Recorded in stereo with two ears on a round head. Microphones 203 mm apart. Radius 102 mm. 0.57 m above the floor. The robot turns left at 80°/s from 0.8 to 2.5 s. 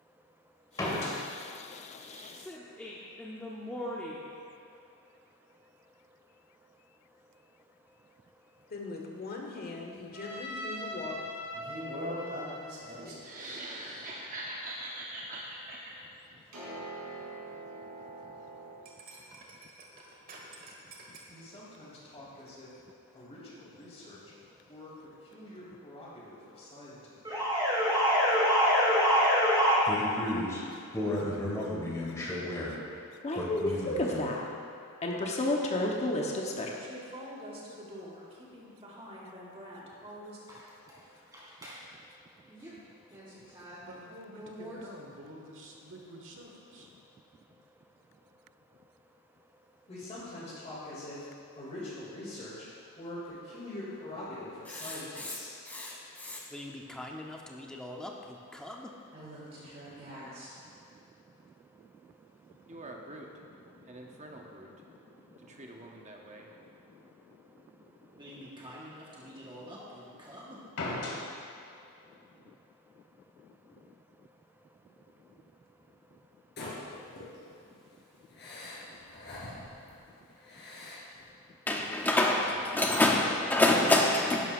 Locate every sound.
0.8 s a door slam: 15° left (ahead or behind), 1.8 m; by 1.2 s 45° left (ahead or behind), 1.8 m
2.1 s a woman speaking: 40° left, 0.9 m; by 4.2 s 10° left, 0.9 m
8.7 s a woman speaking: 45° left (ahead or behind), 1.4 m
10.1 s a trumpet: 10° right (ahead or behind), 3 m
11.5 s a man speaking: 40° right (ahead or behind), 2.5 m
13.2 s laughter: 35° right (ahead or behind), 0.8 m
16.5 s a piano: 75° right (ahead or behind), 4 m
18.9 s cutlery clinking: 40° right (ahead or behind), 1.4 m
21.3 s a man speaking: 30° left (ahead or behind), 3 m
27.2 s an alarm: 20° right (ahead or behind), 3.5 m
29.9 s a man speaking: 15° left (ahead or behind), 2 m
33.2 s a woman speaking: 30° left (ahead or behind), 1.1 m
36.8 s a woman speaking: 30° right (ahead or behind), 2.5 m
40.5 s a squeak: 15° right (ahead or behind), 2.5 m
42.5 s a woman speaking: 20° right (ahead or behind), 1.7 m
43.9 s a man speaking: 55° right (ahead or behind), 1.5 m
49.9 s a man speaking: 30° left (ahead or behind), 2.5 m
54.6 s writing: 5° left (ahead or behind), 1.3 m
56.5 s a man speaking: 5° left (ahead or behind), 0.8 m
59.1 s a woman speaking: 35° right (ahead or behind), 3 m
62.7 s a man speaking: 30° right (ahead or behind), 0.9 m
68.2 s a man speaking: 20° right (ahead or behind), 1.3 m
70.8 s a door slam: 75° left (ahead or behind), 2 m
76.6 s breathing: 50° left (ahead or behind), 2.5 m
81.7 s a door slam: 10° left (ahead or behind), 0.7 m